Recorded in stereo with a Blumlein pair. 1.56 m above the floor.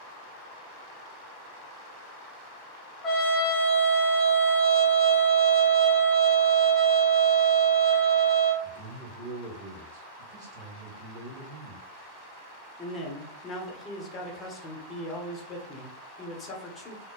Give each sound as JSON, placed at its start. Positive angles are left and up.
{"t": 3.0, "sound": "a trumpet", "azimuth_deg": 20, "distance_m": 1.0}
{"t": 8.6, "sound": "a man speaking", "azimuth_deg": -55, "distance_m": 1.4}
{"t": 12.8, "sound": "a man speaking", "azimuth_deg": 25, "distance_m": 1.1}